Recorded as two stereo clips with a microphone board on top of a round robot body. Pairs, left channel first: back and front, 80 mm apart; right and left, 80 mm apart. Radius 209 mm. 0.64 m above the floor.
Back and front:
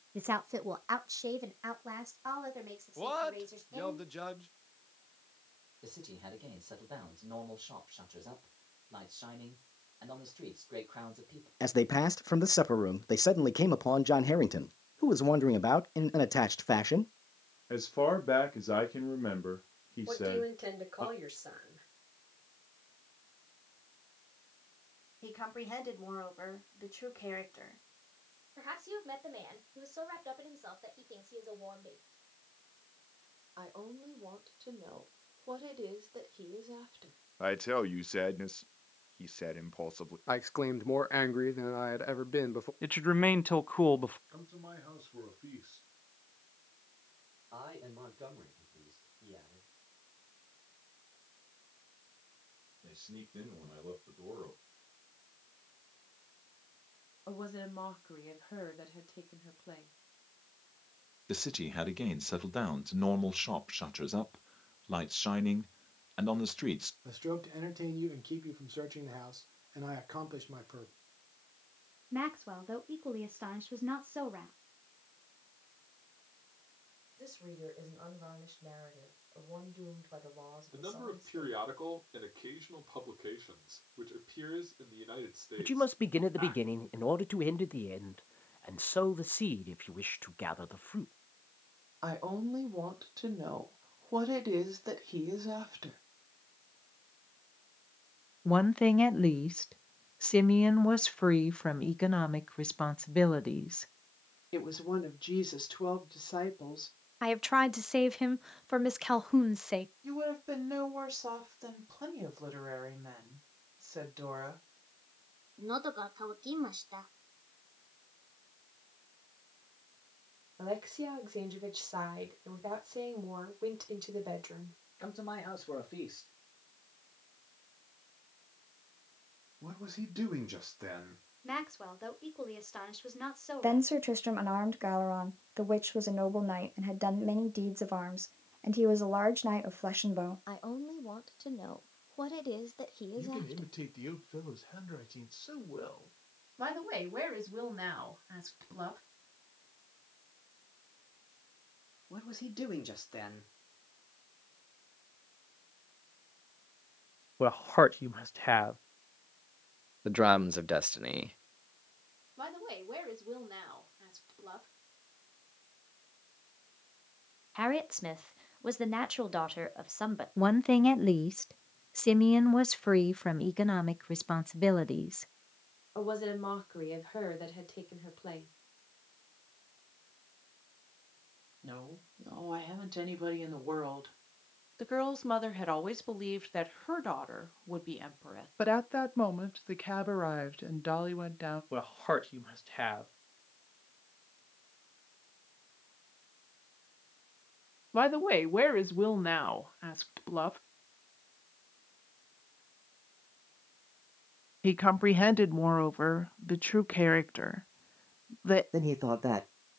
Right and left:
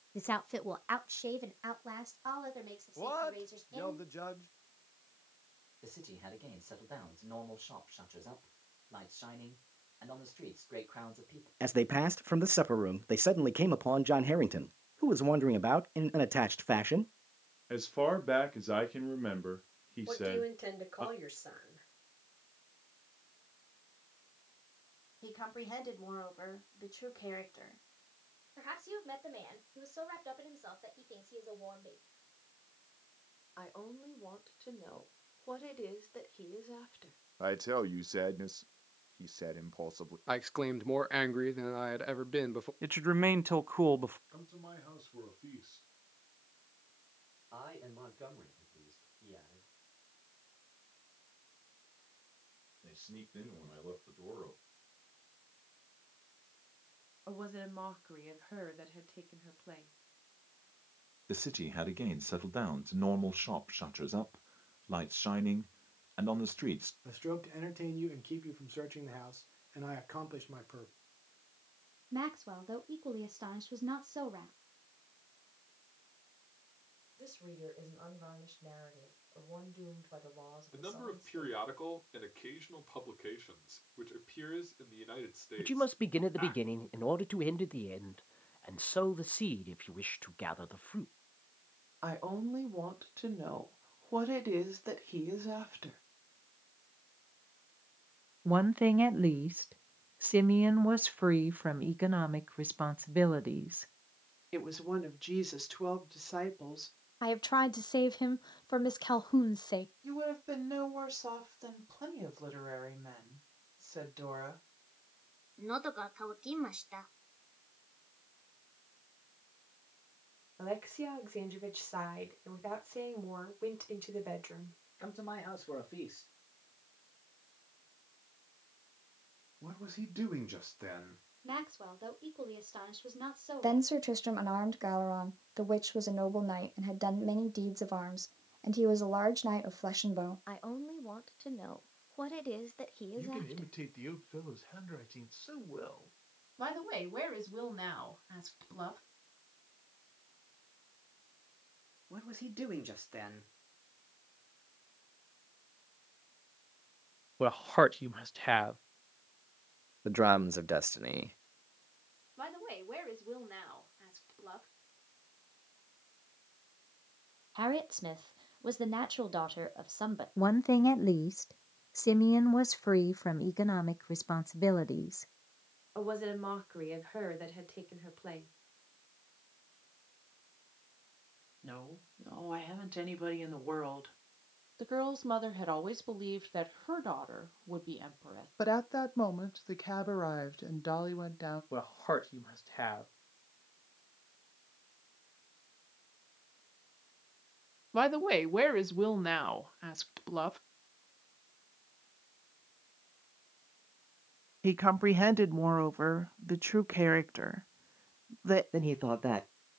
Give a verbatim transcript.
This outfit will outshave and outlast all other makes of safety razors. What? Yelled the judge. The city had again settled down to normal shop shutters up, lights shining, and on the streets great crowds of people. As they passed from the supper room, they suddenly came upon John Harrington, who was wandering about in an unattached fashion. As far back as I can remember, he what said... What do you intend to call uh, your son? He comprehended, moreover, the true character. Perhaps you have met the man who is so wrapped up in himself that he thinks he is a warm baby. I only want to know what it is that he is after. I tell you, Sadness, he said impulsively. I exclaimed, more angry than I had ever been before. It should remain till cool before... Come to my house for a feast. I and Montgomery can feast, he added. They sneaked in when I left the door open. Or was it a mockery of her that had taken her place? The city had again settled down to normal shop shutters up, lights shining, and on the streets. I strove to entertain you and keep you from searching the house, and I accomplished my purpose. Maxwell, though equally astonished, was not so rapt. This reader is an unvarnished narrative of one doomed by the laws of the, the number of periodical and occasional publications which appears in the United States. But you must begin at the beginning in order to end at the end, and sow the seed if you wish to gather the fruit. I only want to know what it is that he is after. One thing at least, Simeon was free from economic responsibilities. It was one of Jesus' twelve disciples. I have tried to save him for Miss Calhoun's sake. You would have been no worse off than plenty of literary men, said Dora. Alexei Alexandrovich sighed, and without saying more, went into the bedroom. Come to my house for a feast. What was he doing just then? Maxwell, though equally astonished, was not so... Then Sir Tristram unarmed Galeron, the which was a noble knight, and had done many deeds of arms, and he was a large knight of flesh and bone. I only want to know what it is that he is after. You can imitate the old fellow's handwriting so well. By the way, where is Will now? Asked Bluff. What was he doing just then? What a heart you must have. The drums of destiny. By the way, where is Will now? Asked Bluff. Harriet Smith was the natural daughter of somebody. One thing at least, Simeon was free from economic responsibilities. Or was it a mockery of her that had taken her place? No, no, I haven't anybody in the world. The girl's mother had always believed that her daughter would be empress. But at that moment, the cab arrived, and Dolly went down. What a heart you must have. By the way, where is Will now? Asked Bluff. He comprehended, moreover, the true character. The... Then he thought that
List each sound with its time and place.
0.1 s a woman speaking: 60° right, 0.7 m; by 4.0 s 55° left, 3.5 m
3.0 s a man speaking: 90° right, 1.1 m
5.8 s a man speaking: 35° left, 4 m
11.6 s a man speaking: 145° left, 0.7 m
17.7 s a man speaking: 170° left, 1.3 m
20.1 s a woman speaking: 40° left, 4 m
25.2 s a woman speaking: 130° right, 3 m
28.6 s a woman speaking: 45° left, 3.5 m
33.6 s a woman speaking: 15° right, 2 m
37.4 s a man speaking: 100° left, 0.6 m
40.3 s a man speaking: 175° left, 0.7 m
42.8 s a man speaking: 125° left, 0.6 m
44.3 s a man speaking: 55° left, 4.5 m
47.5 s a man speaking: 35° left, 4 m
52.8 s a man speaking: 25° left, 3.5 m
57.3 s a woman speaking: 160° left, 1.9 m
61.3 s a man speaking: 80° left, 1.1 m
67.0 s a man speaking: 35° left, 2 m
72.1 s a woman speaking: 60° left, 1.3 m
77.2 s a woman speaking: 50° left, 4.5 m
80.7 s a man speaking: straight ahead, 2.5 m
85.6 s a man speaking: 140° right, 0.7 m
92.0 s a woman speaking: 35° left, 2.5 m
98.5 s a woman speaking: 120° left, 1.0 m
104.5 s a woman speaking: straight behind, 2 m
107.2 s a woman speaking: 85° right, 0.9 m
110.0 s a woman speaking: 45° left, 4 m
115.6 s a woman speaking: 10° left, 1.2 m
120.6 s a woman speaking: 25° left, 3.5 m
125.0 s a man speaking: 145° right, 3 m
129.6 s a man speaking: 35° left, 2.5 m
131.4 s a woman speaking: 95° left, 2 m
133.6 s a woman speaking: 55° left, 1.2 m
140.5 s a woman speaking: 165° right, 1.2 m
143.2 s a man speaking: 165° right, 2.5 m
146.6 s a woman speaking: 50° left, 5 m
152.1 s a man speaking: 150° left, 2 m
157.4 s a man speaking: 175° right, 0.5 m
160.1 s a man speaking: 65° left, 0.5 m
162.4 s a woman speaking: 25° left, 3 m
167.6 s a woman speaking: 75° left, 1.2 m
170.4 s a woman speaking: 105° right, 0.6 m
175.9 s a woman speaking: 160° left, 2.5 m
181.6 s a woman speaking: 15° left, 3 m
184.8 s a woman speaking: 100° left, 1.5 m
188.6 s a woman speaking: 115° right, 1.1 m
191.7 s a man speaking: 100° right, 1.5 m
197.9 s a woman speaking: 175° left, 1.1 m
204.6 s a woman speaking: 125° left, 0.5 m
208.7 s a man speaking: 25° left, 0.9 m